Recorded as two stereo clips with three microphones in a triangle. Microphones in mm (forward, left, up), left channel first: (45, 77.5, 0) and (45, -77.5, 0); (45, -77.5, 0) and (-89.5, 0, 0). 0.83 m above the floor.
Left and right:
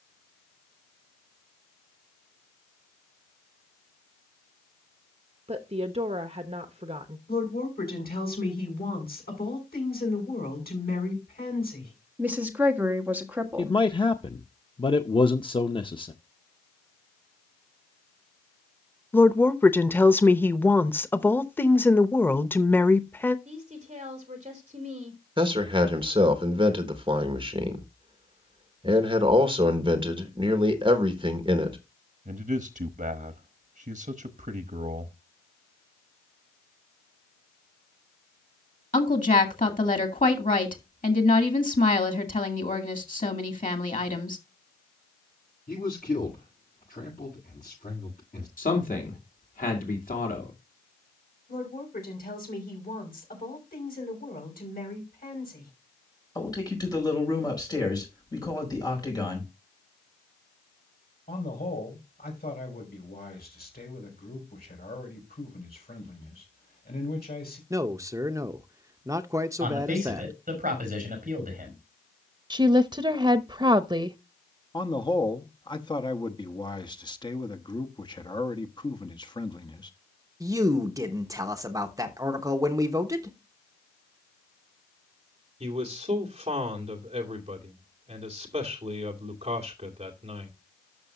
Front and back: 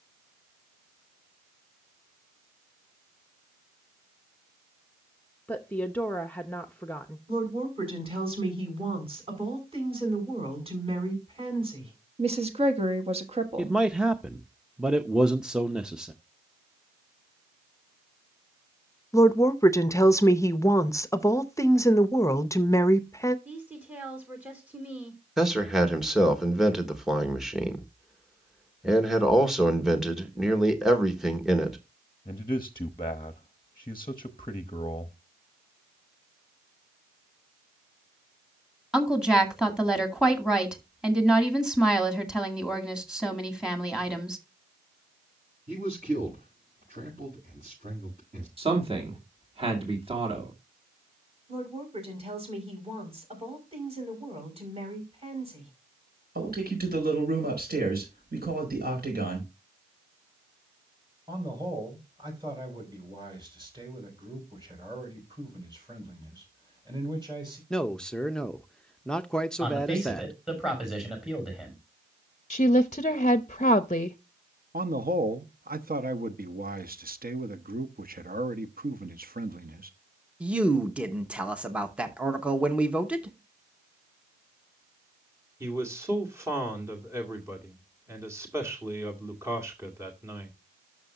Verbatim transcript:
But Theodora had not forgotten. Lord Warburton tells me he wants, of all things in the world, to marry Pansy. Missus Greggory was a cripple. It might happen, but it wasn't so necessary. Lord Warburton tells me he wants, of all things in the world, to marry Pansy. These details were just to me. Professor had himself invented the flying machine, and had also invented nearly everything in it. And it is too bad. She is such a pretty girl. Uncle Jack thought the letter quite right, and did not even smile at her telling the organist so many family items. He was killed, trampled and strangled. And something had to be thought of. Lord Warburton tells me he wants, of all things in the world, to marry Pansy. I will take you to the little room upstairs. We call it the Octagon. On the whole, I thought I would be wise to stay with a group which had already proven its friendliness, and in which I see... No, sir, no. Not quite so bad as that. On the face of it, the proposition appealed to him. She lifted her head proudly. On the whole, I thought I would be wise to stay with a group which had already proven its friendliness. You didn't tell us about that article when we voted. He was so fond of everybody, and especially of Lukashka that night.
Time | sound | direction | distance
5.5 | a woman speaking | 105° right | 0.8 m
7.3 | a woman speaking | 100° left | 6 m
12.2 | a woman speaking | 170° right | 1.3 m
13.6 | a man speaking | 70° left | 0.5 m
19.1 | a woman speaking | 25° left | 0.6 m
23.4 | a woman speaking | 130° right | 3 m
25.4 | a man speaking | 125° right | 1.2 m
32.2 | a man speaking | 85° right | 0.9 m
38.9 | a woman speaking | 65° left | 2 m
45.7 | a man speaking | 120° left | 6.5 m
48.6 | a man speaking | 100° left | 2.5 m
51.5 | a woman speaking | 100° left | 5.5 m
56.4 | a man speaking | 155° left | 4.5 m
61.3 | a man speaking | 90° left | 5 m
67.7 | a man speaking | 110° right | 0.6 m
69.6 | a man speaking | 125° right | 5 m
72.5 | a woman speaking | 40° right | 0.5 m
74.7 | a man speaking | 145° left | 0.9 m
80.4 | a man speaking | 135° right | 1.0 m
85.6 | a man speaking | 135° right | 2 m